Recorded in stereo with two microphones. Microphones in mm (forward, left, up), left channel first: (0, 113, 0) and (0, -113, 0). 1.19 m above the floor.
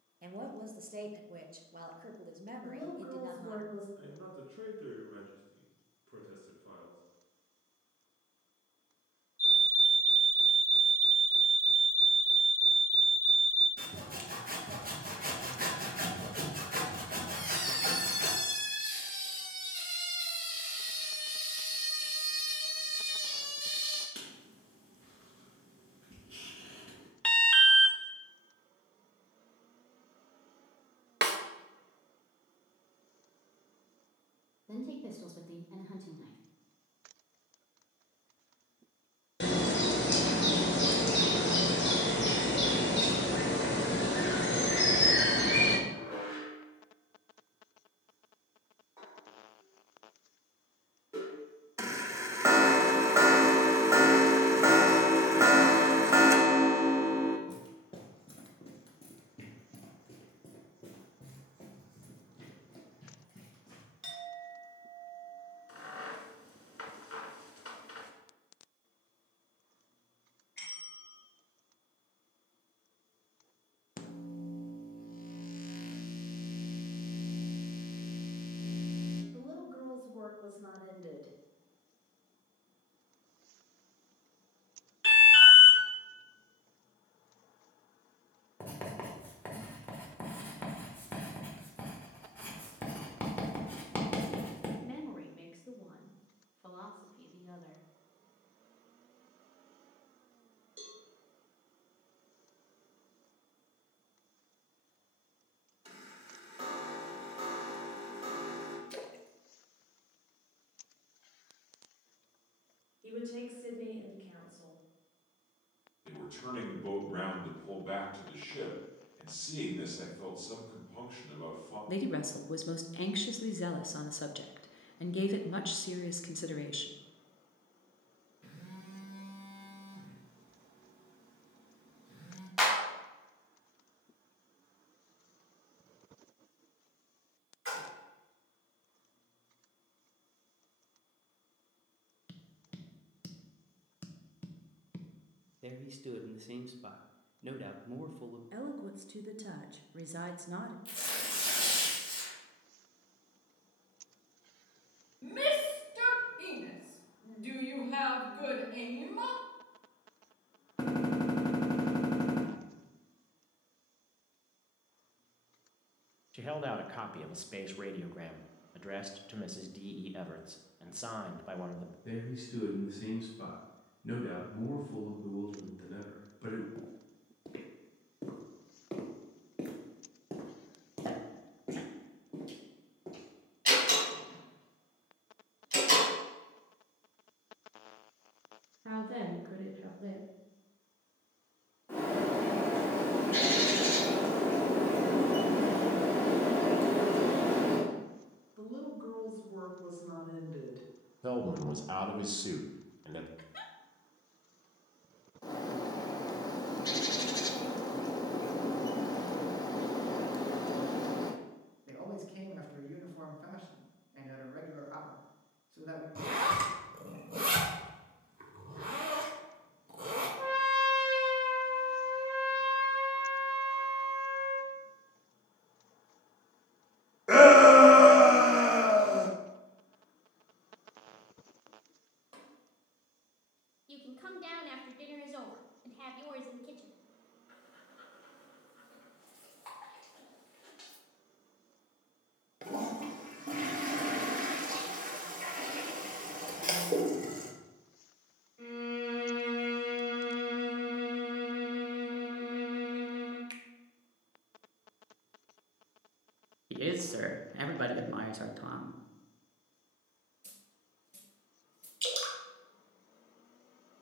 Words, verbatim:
And what was the statement which, while it crippled his memory, it did not matter? And not the trade theory, Your Majesty, protested Files. Then take pistols with thee and a hunting knife. Was not ended. Memory makes the one, philosophy the other. He would take Sydney in the council. They were turning the boat round to pull back to the ship, and seeing this I felt some compunction about fun. Lady Russell was most anxiously zealous on the subject, and gave it much serious consideration. There he stood in the same spot, no doubt more full of eloquence to the touch, resides not in... Mister Penis, do you have good aim? She held out a copy of a space radiogram, addressed to Missus D E Everts, and signed by one of them. There he stood in the same spot, no doubt more full of bewilderment than ever, but it... How then could it have lived? The little girl's work was not ended. Feldman was out of his suit, and at fashion and at a regular hour, so that when you can come down after dinner is over and have yours in the kitchen. He is, sir. Everybody admires our Tom.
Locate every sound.
0.2 s a woman speaking: 40° right (ahead or behind), 0.9 m
2.6 s a woman speaking: 15° right (ahead or behind), 1.5 m
4.0 s a man speaking: 85° right, 1.3 m
9.4 s a fire alarm: 40° right (ahead or behind), 2.5 m
13.8 s sawing: 40° right (ahead or behind), 0.9 m
17.4 s a squeak: 35° left (ahead or behind), 1.8 m
24.1 s writing: 70° right (ahead or behind), 1.9 m
27.2 s an alarm: 5° left (ahead or behind), 0.6 m
31.2 s a snare drum: 50° right (ahead or behind), 0.6 m
34.7 s a woman speaking: 15° right (ahead or behind), 1.1 m
39.4 s a bird: 55° left (ahead or behind), 1.0 m
45.9 s dishes clattering: 15° right (ahead or behind), 3 m
51.8 s a chime: 15° right (ahead or behind), 0.6 m
57.5 s footsteps: 20° left (ahead or behind), 1.3 m
64.0 s a clink: 65° right (ahead or behind), 1.2 m
65.7 s a crack: 80° left, 0.9 m
70.6 s a bell: 45° left (ahead or behind), 1.1 m
74.0 s a microwave: 40° left (ahead or behind), 0.6 m
79.3 s a woman speaking: 20° right (ahead or behind), 2 m
85.0 s an alarm: 60° right (ahead or behind), 2.5 m
88.6 s writing: 10° left (ahead or behind), 1.2 m
94.8 s a woman speaking: 5° left (ahead or behind), 1.6 m
100.8 s a cowbell: 60° right (ahead or behind), 1.2 m
105.8 s a chime: 30° right (ahead or behind), 1.2 m
108.9 s a splash: 5° left (ahead or behind), 0.7 m
113.0 s a woman speaking: 35° right (ahead or behind), 3 m
116.0 s a man speaking: 25° left (ahead or behind), 3 m
121.9 s a woman speaking: 65° left (ahead or behind), 0.7 m
128.4 s a phone buzzing: 10° right (ahead or behind), 3 m
132.6 s a clap: centre (ahead or behind), 1.8 m
137.7 s a splash: 65° right (ahead or behind), 1.6 m
142.3 s tapping: 10° left (ahead or behind), 0.6 m
145.6 s a man speaking: 30° right (ahead or behind), 0.7 m
148.5 s a woman speaking: 50° right (ahead or behind), 0.7 m
150.8 s tearing paper: 20° left (ahead or behind), 1.6 m
155.2 s a shout: 35° left (ahead or behind), 1.2 m
160.8 s a gunshot: 15° left (ahead or behind), 0.8 m
166.3 s a man speaking: 5° right (ahead or behind), 0.7 m
172.1 s a man speaking: 55° left (ahead or behind), 1.4 m
176.8 s footsteps: 20° left (ahead or behind), 1.8 m; by 183.8 s 20° right (ahead or behind), 3.5 m
183.7 s a door slam: 40° right (ahead or behind), 3.5 m
188.8 s a woman speaking: 60° right (ahead or behind), 0.7 m
191.9 s a bird: 10° left (ahead or behind), 1.8 m
198.6 s a woman speaking: 85° right, 1.9 m
201.2 s a man speaking: 20° right (ahead or behind), 0.9 m
203.4 s a giggle: 45° left (ahead or behind), 0.6 m
205.4 s a bird: 15° left (ahead or behind), 0.5 m
211.9 s a man speaking: 75° right (ahead or behind), 1.6 m
216.2 s a zipper: 40° right (ahead or behind), 1.1 m
220.4 s a trumpet: 20° right (ahead or behind), 1.5 m
227.3 s a shout: 5° right (ahead or behind), 1.4 m
232.3 s tapping: 25° right (ahead or behind), 2 m
233.9 s a woman speaking: centre (ahead or behind), 1.2 m
237.5 s breathing: 5° right (ahead or behind), 3 m
242.6 s a toilet flushing: 35° right (ahead or behind), 0.8 m
248.6 s a violin: 50° right (ahead or behind), 3 m
253.5 s a finger snap: 20° right (ahead or behind), 0.6 m
256.7 s a man speaking: 80° right, 0.7 m
260.4 s a dropped coin: 35° right (ahead or behind), 1.6 m
262.0 s dripping: 60° right (ahead or behind), 1.0 m